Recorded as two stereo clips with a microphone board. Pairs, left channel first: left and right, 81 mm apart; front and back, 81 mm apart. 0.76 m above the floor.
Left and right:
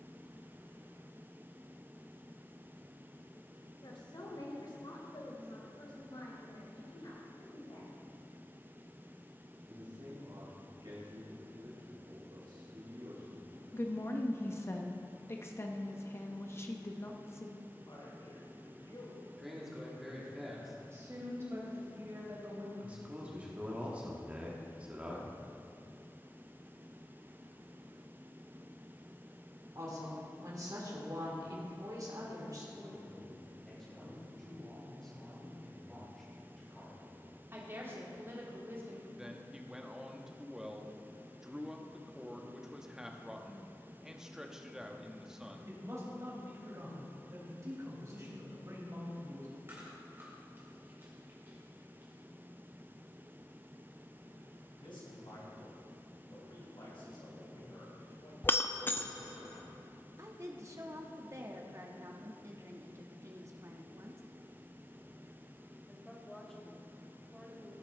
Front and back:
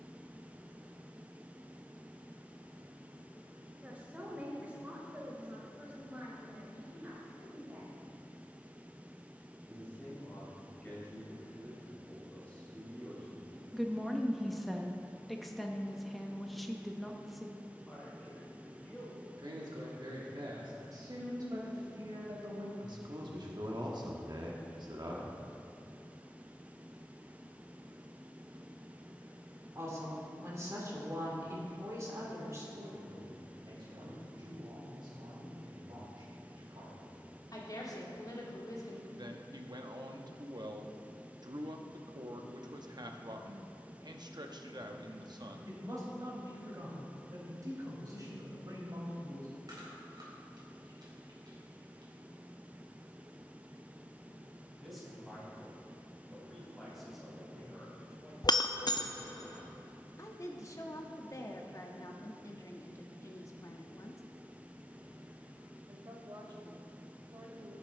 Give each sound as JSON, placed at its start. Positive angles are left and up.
{"t": 3.8, "sound": "a woman speaking", "azimuth_deg": 110, "distance_m": 1.8}
{"t": 9.7, "sound": "a man speaking", "azimuth_deg": -70, "distance_m": 3.5}
{"t": 13.7, "sound": "a woman speaking", "azimuth_deg": 85, "distance_m": 0.7}
{"t": 17.9, "sound": "a man speaking", "azimuth_deg": 70, "distance_m": 4.0}
{"t": 19.4, "sound": "a man speaking", "azimuth_deg": -175, "distance_m": 2.0}
{"t": 20.9, "sound": "a woman speaking", "azimuth_deg": -145, "distance_m": 3.0}
{"t": 22.8, "sound": "a man speaking", "azimuth_deg": -160, "distance_m": 1.3}
{"t": 29.8, "sound": "a woman speaking", "azimuth_deg": -130, "distance_m": 2.5}
{"t": 32.8, "sound": "a man speaking", "azimuth_deg": 175, "distance_m": 3.5}
{"t": 37.5, "sound": "a woman speaking", "azimuth_deg": -30, "distance_m": 2.0}
{"t": 39.2, "sound": "a man speaking", "azimuth_deg": -170, "distance_m": 0.9}
{"t": 45.6, "sound": "a man speaking", "azimuth_deg": -140, "distance_m": 3.5}
{"t": 49.7, "sound": "chewing", "azimuth_deg": -150, "distance_m": 3.5}
{"t": 54.8, "sound": "a man speaking", "azimuth_deg": 90, "distance_m": 4.0}
{"t": 58.4, "sound": "breaking glass", "azimuth_deg": 25, "distance_m": 0.5}
{"t": 60.2, "sound": "a woman speaking", "azimuth_deg": -45, "distance_m": 0.9}
{"t": 65.9, "sound": "a woman speaking", "azimuth_deg": 175, "distance_m": 1.7}